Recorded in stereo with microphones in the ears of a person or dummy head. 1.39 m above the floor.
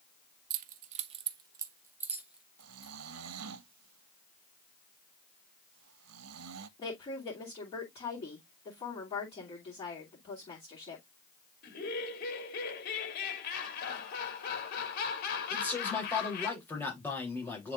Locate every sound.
0.5 s keys jangling: 50° right (ahead or behind), 0.8 m; by 2.9 s centre (ahead or behind), 1.6 m
2.6 s snoring: 80° right, 0.7 m
6.8 s a woman speaking: 30° left (ahead or behind), 2.5 m
11.6 s laughter: 50° left (ahead or behind), 2.5 m
15.5 s a man speaking: 10° left (ahead or behind), 3 m